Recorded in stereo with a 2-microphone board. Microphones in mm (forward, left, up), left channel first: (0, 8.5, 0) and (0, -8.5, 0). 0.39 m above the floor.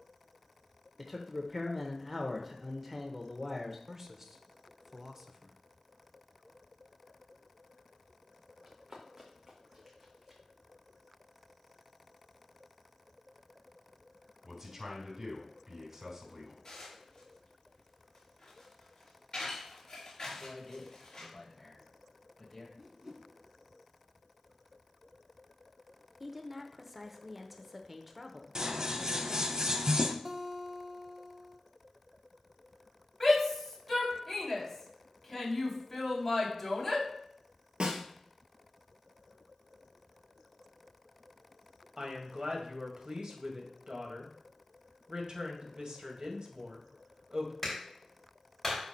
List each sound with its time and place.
1.0 s a man speaking: 10° right (ahead or behind), 0.9 m
3.9 s a man speaking: 25° right (ahead or behind), 0.8 m
8.6 s running footsteps: 35° right (ahead or behind), 2.5 m; by 10.4 s 20° right (ahead or behind), 1.7 m
14.4 s a man speaking: 25° right (ahead or behind), 3.5 m
16.6 s dishes clattering: 35° left (ahead or behind), 4 m
20.3 s a man speaking: 10° left (ahead or behind), 1.7 m
22.8 s a whoosh: 20° right (ahead or behind), 1.0 m
26.2 s a woman speaking: 10° right (ahead or behind), 0.8 m
28.6 s scissors: 40° right (ahead or behind), 0.8 m
30.2 s a guitar: 20° right (ahead or behind), 0.6 m
33.2 s a shout: 5° left (ahead or behind), 2.5 m
37.8 s a snare drum: 85° right, 1.4 m
42.0 s a woman speaking: 60° right (ahead or behind), 1.9 m
47.6 s a clap: 10° left (ahead or behind), 3.5 m